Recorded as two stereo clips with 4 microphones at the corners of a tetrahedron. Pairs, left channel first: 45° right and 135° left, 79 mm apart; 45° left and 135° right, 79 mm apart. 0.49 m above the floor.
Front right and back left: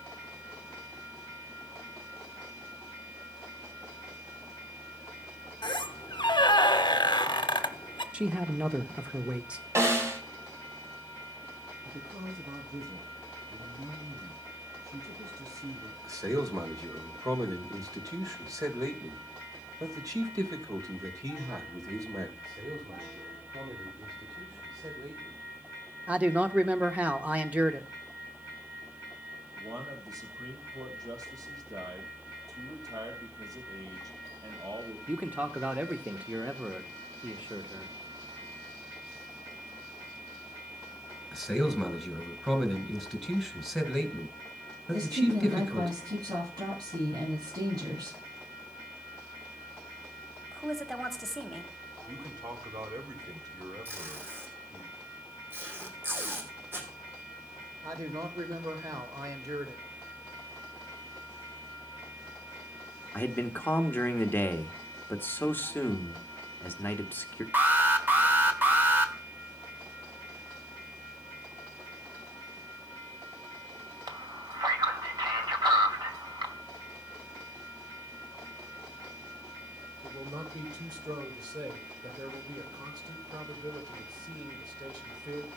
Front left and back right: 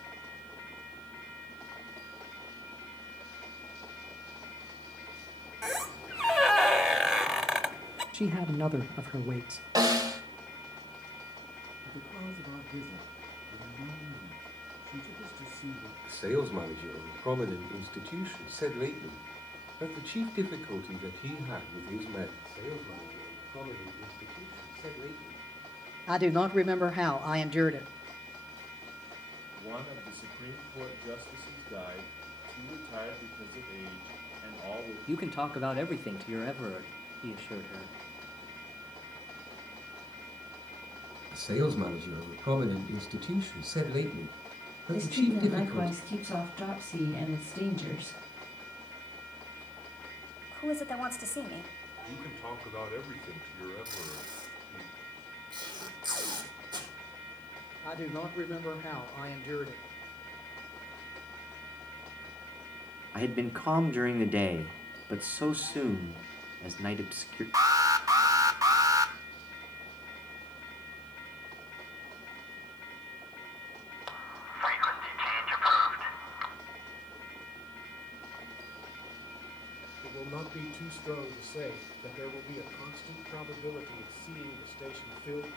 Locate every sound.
5.6 s a squeak: 50° right, 0.9 m
8.1 s a man speaking: straight behind, 0.8 m
9.8 s a snare drum: 175° right, 2 m
11.8 s a woman speaking: 100° left, 4.5 m
16.0 s a man speaking: 165° left, 2.5 m
22.4 s a man speaking: 125° left, 2.5 m
26.1 s a man speaking: 160° left, 0.7 m
29.6 s a man speaking: 160° left, 2.5 m
35.1 s a man speaking: 135° left, 0.8 m
41.3 s a man speaking: 140° right, 2.5 m
44.9 s a woman speaking: 110° left, 10 m
50.5 s a woman speaking: 45° left, 1.3 m
52.1 s a man speaking: 115° left, 2 m
53.9 s tape being pulled: 165° right, 3 m
57.8 s a man speaking: 105° left, 1.2 m
63.1 s a man speaking: 85° right, 0.9 m
67.5 s an alarm: 165° right, 1.2 m
74.1 s a man speaking: 140° left, 2 m
80.0 s a man speaking: 115° left, 2.5 m